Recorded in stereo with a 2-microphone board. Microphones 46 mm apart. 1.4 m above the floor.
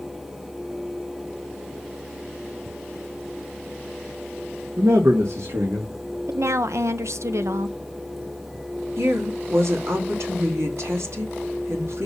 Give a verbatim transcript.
Remember, Missus Stringham. But now I understood it all. Here was an opportunity to test it and please.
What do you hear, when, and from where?
4.8 s a man speaking: 80° right, 1.4 m; by 6.0 s 85° right, 2.5 m
6.3 s a woman speaking: 80° right, 0.8 m
9.0 s a woman speaking: 75° right (ahead or behind), 2.5 m